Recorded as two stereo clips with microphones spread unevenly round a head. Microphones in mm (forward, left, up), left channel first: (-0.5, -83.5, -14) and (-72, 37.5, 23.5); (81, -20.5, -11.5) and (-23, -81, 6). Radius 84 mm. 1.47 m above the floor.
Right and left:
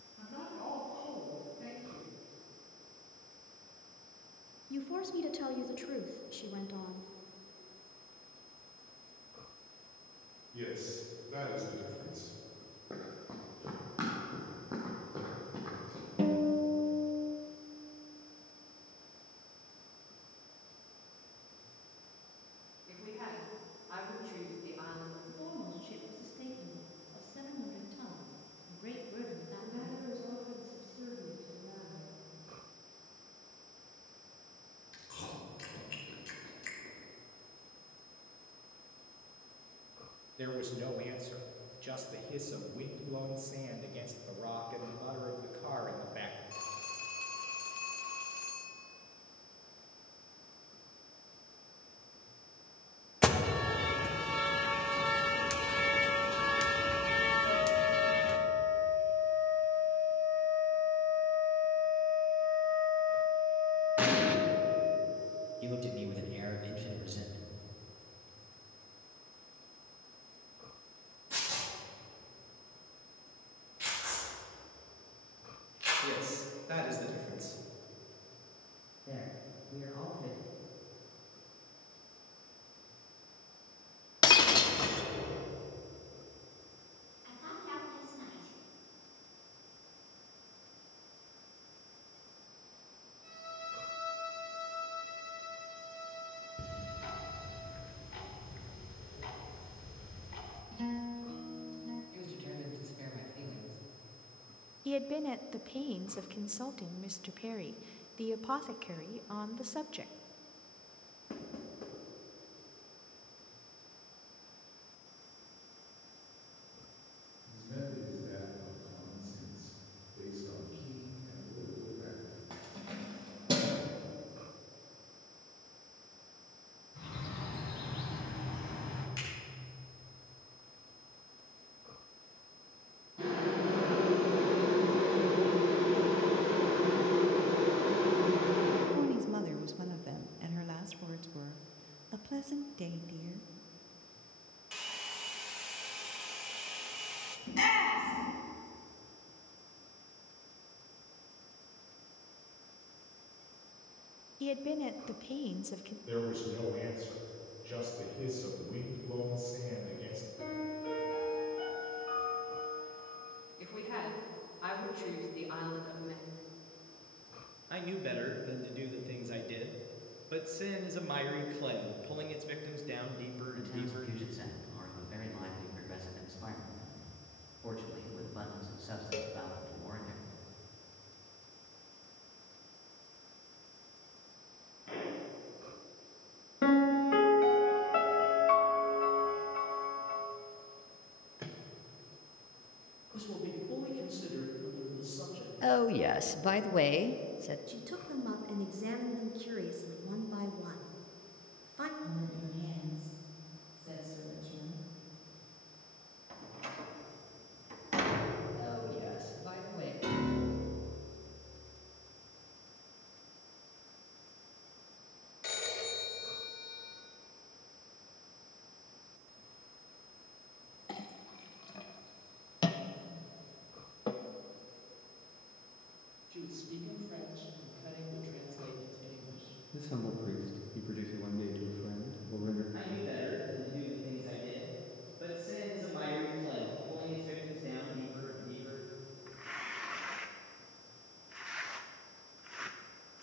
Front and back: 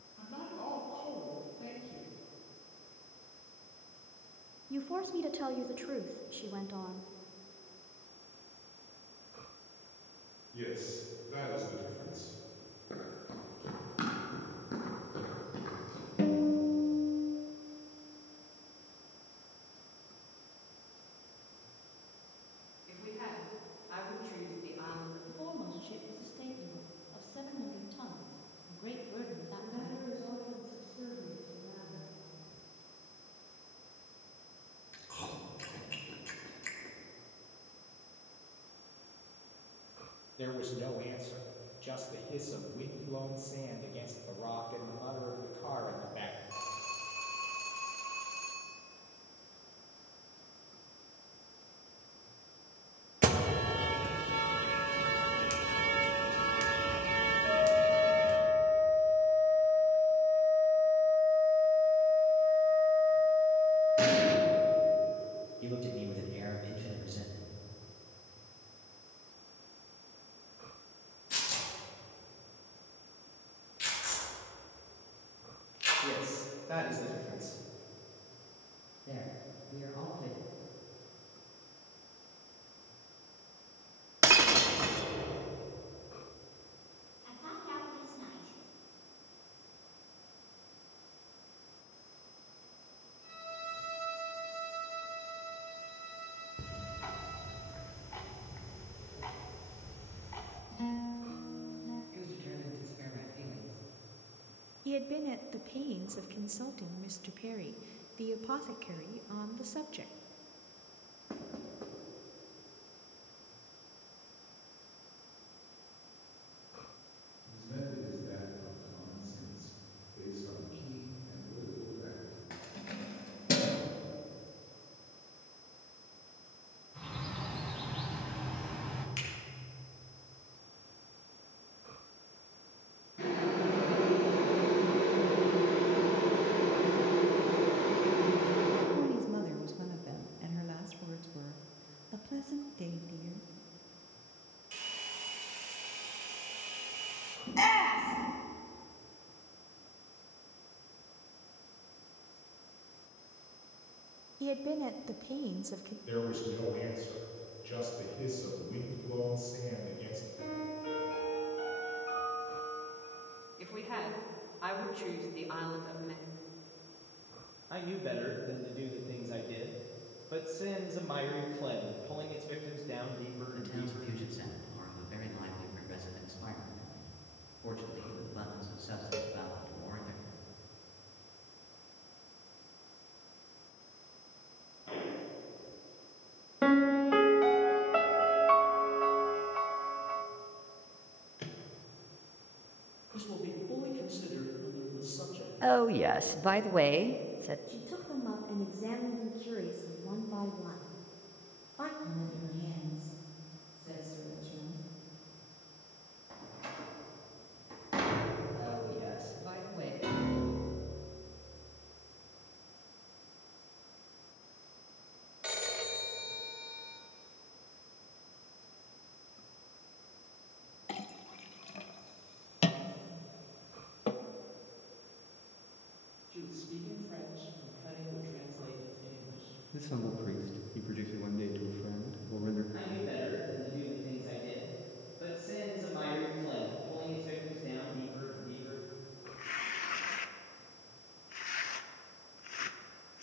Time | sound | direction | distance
0.2 | a woman speaking | 15° right | 3.5 m
4.7 | a woman speaking | 75° right | 1.0 m
10.5 | a man speaking | 75° left | 4 m
12.9 | running footsteps | 55° left | 3 m
16.2 | a guitar | 65° left | 1.0 m
22.9 | a woman speaking | 45° left | 3.5 m
25.3 | a woman speaking | 20° right | 1.9 m
29.6 | a woman speaking | 140° left | 2.5 m
34.9 | chewing | 40° right | 2.5 m
40.4 | a man speaking | 90° left | 1.4 m
46.5 | a phone ringing | 35° right | 2 m
53.2 | an alarm | 145° right | 1.5 m
57.4 | a flute | 80° right | 2 m
64.0 | an explosion | 160° right | 1.7 m
65.6 | a man speaking | 160° left | 1.8 m
71.3 | tearing paper | 45° left | 3 m
76.0 | a man speaking | 130° left | 2.5 m
79.1 | a man speaking | 25° left | 2.5 m
84.2 | breaking glass | 120° right | 1.1 m
87.2 | a woman speaking | 95° left | 5 m
93.2 | a violin | 45° left | 3.5 m
96.6 | ticking | 40° right | 1.8 m
100.7 | a guitar | 100° left | 1.0 m
102.1 | a man speaking | 165° left | 3.5 m
104.8 | a woman speaking | 155° right | 0.6 m
111.3 | knocking | 90° right | 2 m
117.4 | a man speaking | 85° left | 5 m
122.5 | keys jangling | 60° left | 1.1 m
126.9 | a bird | 55° right | 2 m
129.2 | a finger snap | 15° left | 4 m
133.2 | boiling | 60° left | 5 m
138.9 | a woman speaking | 160° left | 0.6 m
144.7 | a hair dryer | 155° right | 1.3 m
147.5 | a shout | 40° right | 1.1 m
154.4 | a woman speaking | 100° right | 0.6 m
156.1 | a man speaking | 45° left | 4.5 m
160.4 | a piano | 10° left | 4.5 m
163.6 | a woman speaking | 55° right | 3 m
167.7 | a man speaking | 140° left | 1.2 m
173.5 | a man speaking | 30° left | 2.5 m
179.1 | a cowbell | 95° right | 1.0 m
184.9 | a pop | 15° right | 4 m
186.6 | a piano | 65° right | 1.3 m
191.4 | a microwave | 60° left | 0.9 m
193.1 | a man speaking | 5° right | 3 m
195.6 | a woman speaking | 70° right | 0.6 m
197.7 | a woman speaking | 110° left | 1.2 m
202.0 | a woman speaking | 70° left | 5 m
206.3 | a door slam | 150° left | 1.6 m
208.6 | a woman speaking | 110° right | 3.5 m
210.0 | a piano | 160° left | 2.5 m
215.4 | a phone ringing | 75° right | 1.8 m
220.9 | a clink | 15° left | 0.5 m
226.3 | a woman speaking | 130° left | 3 m
229.7 | a man speaking | 5° left | 1.2 m
232.7 | a man speaking | 80° left | 2 m
239.3 | tearing paper | 30° left | 0.5 m